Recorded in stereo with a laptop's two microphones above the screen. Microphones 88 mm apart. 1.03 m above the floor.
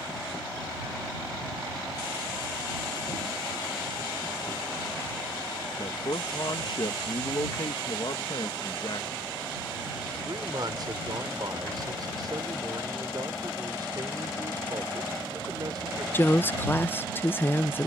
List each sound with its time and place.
5.8 s a man speaking: 55° left (ahead or behind)
10.2 s a man speaking: 50° right (ahead or behind)
16.1 s a woman speaking: 25° left (ahead or behind)